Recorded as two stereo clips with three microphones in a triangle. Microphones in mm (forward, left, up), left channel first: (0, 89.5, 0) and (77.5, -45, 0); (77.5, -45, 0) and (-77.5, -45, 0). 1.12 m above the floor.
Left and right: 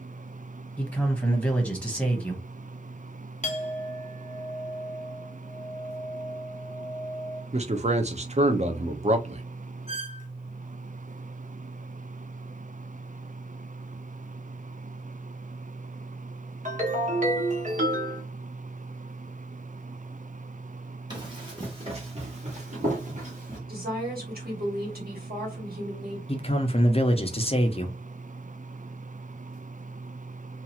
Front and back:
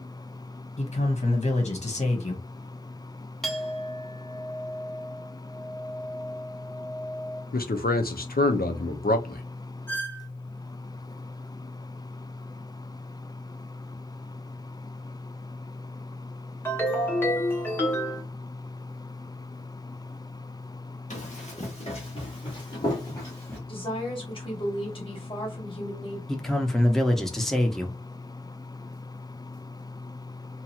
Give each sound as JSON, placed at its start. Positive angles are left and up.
{"t": 0.8, "sound": "a man speaking", "azimuth_deg": 35, "distance_m": 0.9}
{"t": 3.4, "sound": "a clink", "azimuth_deg": 85, "distance_m": 0.6}
{"t": 7.5, "sound": "a man speaking", "azimuth_deg": -15, "distance_m": 0.6}
{"t": 9.9, "sound": "a squeak", "azimuth_deg": 80, "distance_m": 0.6}
{"t": 16.6, "sound": "a ringtone", "azimuth_deg": -75, "distance_m": 1.0}
{"t": 21.1, "sound": "running footsteps", "azimuth_deg": -5, "distance_m": 1.7}
{"t": 23.7, "sound": "a woman speaking", "azimuth_deg": -55, "distance_m": 1.8}
{"t": 26.3, "sound": "a man speaking", "azimuth_deg": 85, "distance_m": 0.6}